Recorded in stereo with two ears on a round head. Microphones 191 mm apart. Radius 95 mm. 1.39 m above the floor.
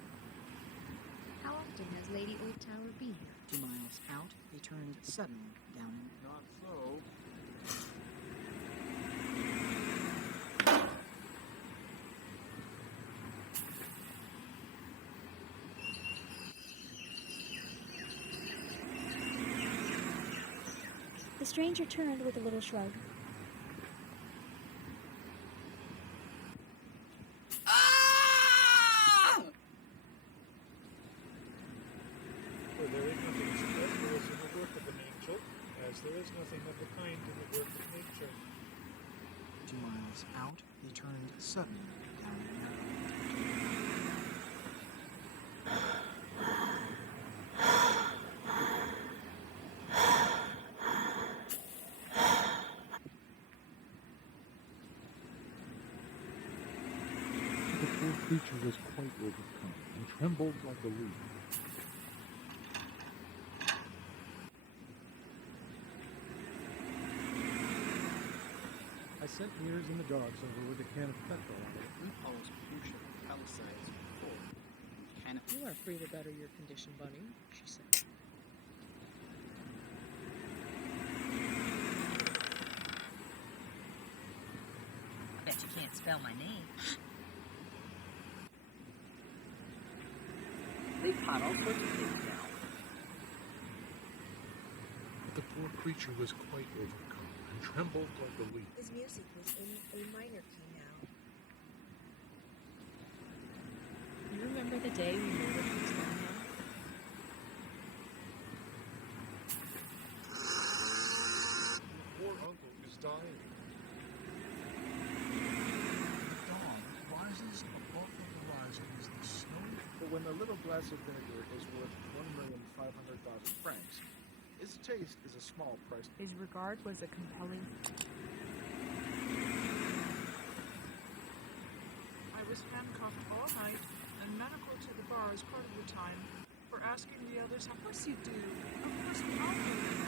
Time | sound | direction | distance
1.4 | a woman speaking | 65° left (ahead or behind) | ?
3.5 | a man speaking | 55° right (ahead or behind) | ?
6.2 | a man speaking | 65° left (ahead or behind) | ?
7.6 | a whoosh | 70° left (ahead or behind) | ?
10.6 | a pop | 65° right (ahead or behind) | ?
15.8 | a bird | 40° left (ahead or behind) | ?
21.4 | a woman speaking | 30° right (ahead or behind) | ?
27.7 | a scream | 45° left (ahead or behind) | ?
32.8 | a man speaking | 45° left (ahead or behind) | ?
39.7 | a man speaking | 80° left | ?
45.7 | breathing | 35° right (ahead or behind) | ?
57.7 | a man speaking | 25° left (ahead or behind) | ?
62.5 | a sliding door | 70° right (ahead or behind) | ?
69.2 | a man speaking | 55° right (ahead or behind) | ?
72.0 | a man speaking | 60° left (ahead or behind) | ?
75.5 | a woman speaking | 5° right (ahead or behind) | ?
77.9 | hammering | 35° left (ahead or behind) | ?
82.0 | a dropped coin | 60° left (ahead or behind) | ?
85.4 | a man speaking | 60° left (ahead or behind) | ?
86.8 | a gasp | 55° left (ahead or behind) | ?
91.0 | a man speaking | 5° right (ahead or behind) | ?
95.3 | a man speaking | 70° right (ahead or behind) | ?
98.8 | a woman speaking | 45° left (ahead or behind) | ?
104.3 | a woman speaking | 35° left (ahead or behind) | ?
110.2 | a blender | 15° right (ahead or behind) | ?
111.9 | a man speaking | 55° right (ahead or behind) | ?
116.2 | a man speaking | 70° right (ahead or behind) | ?
120.0 | a man speaking | 50° right (ahead or behind) | ?
126.2 | a woman speaking | 10° right (ahead or behind) | ?
127.8 | a camera shutter | 25° right (ahead or behind) | ?
132.3 | a woman speaking | 85° right | ?
137.8 | a woman speaking | 75° right (ahead or behind) | ?